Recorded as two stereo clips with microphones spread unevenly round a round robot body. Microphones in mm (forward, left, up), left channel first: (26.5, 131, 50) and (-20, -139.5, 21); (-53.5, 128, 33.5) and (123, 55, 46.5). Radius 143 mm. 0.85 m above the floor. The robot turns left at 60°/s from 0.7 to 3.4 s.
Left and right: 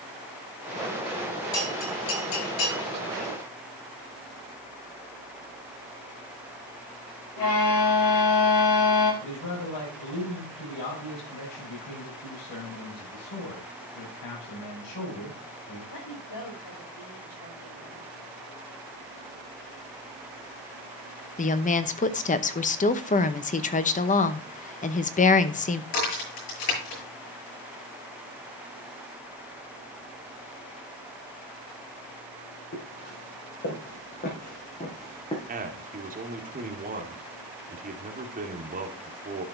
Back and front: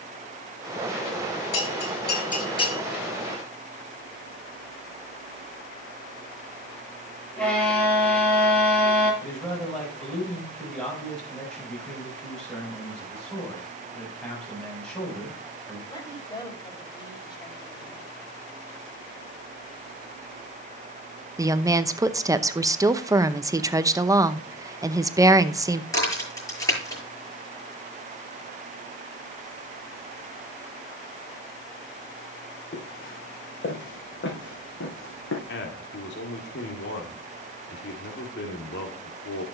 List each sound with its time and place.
1.5 s a bell: 160° left, 7 m; by 2.8 s 85° left, 7 m
7.4 s a violin: 75° left, 6 m
9.2 s a man speaking: 75° left, 6.5 m
15.9 s a woman speaking: 90° left, 5 m
21.4 s a woman speaking: 40° left, 0.8 m
25.9 s a crack: 85° left, 8 m
32.7 s footsteps: 120° left, 4.5 m; by 35.4 s 155° left, 4 m
35.5 s a man speaking: 160° right, 1.7 m